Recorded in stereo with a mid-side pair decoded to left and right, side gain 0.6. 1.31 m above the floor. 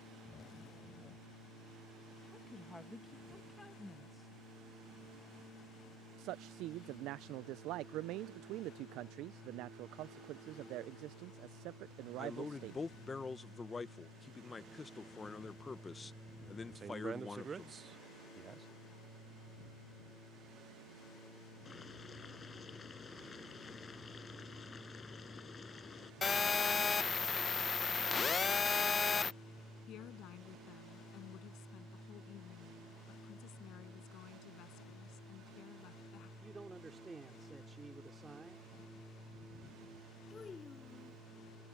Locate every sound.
0.2 s a zipper: 35° left
2.3 s a woman speaking: 10° left
6.2 s a man speaking: 65° right
12.2 s a man speaking: 25° left
16.8 s a man speaking: 30° right
21.6 s boiling: 30° left
26.2 s a phone buzzing: 30° left
29.9 s a woman speaking: 60° left
36.4 s a man speaking: 15° right
40.3 s a child speaking: 30° left